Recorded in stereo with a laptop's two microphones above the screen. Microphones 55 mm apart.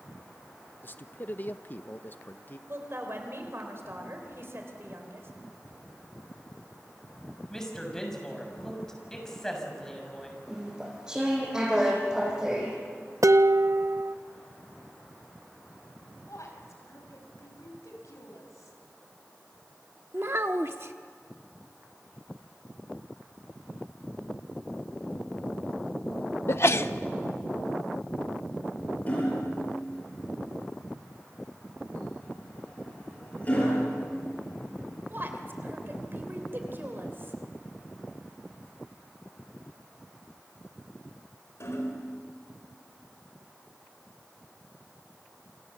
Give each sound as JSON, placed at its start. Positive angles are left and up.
{"t": 0.8, "sound": "a man speaking", "side_deg": 40, "distance_m": 0.9}
{"t": 2.7, "sound": "a woman speaking", "side_deg": -55, "distance_m": 4.0}
{"t": 7.5, "sound": "a woman speaking", "side_deg": 10, "distance_m": 6.5}
{"t": 10.5, "sound": "chewing", "side_deg": -15, "distance_m": 8.0}
{"t": 13.2, "sound": "dishes clattering", "side_deg": -85, "distance_m": 0.6}
{"t": 16.3, "sound": "a woman speaking", "side_deg": 85, "distance_m": 6.0}
{"t": 20.1, "sound": "a child speaking", "side_deg": -55, "distance_m": 0.9}
{"t": 26.5, "sound": "a sneeze", "side_deg": 55, "distance_m": 0.5}
{"t": 29.1, "sound": "hammering", "side_deg": 30, "distance_m": 6.0}
{"t": 35.1, "sound": "a woman speaking", "side_deg": -45, "distance_m": 3.5}
{"t": 41.6, "sound": "hammering", "side_deg": 65, "distance_m": 3.5}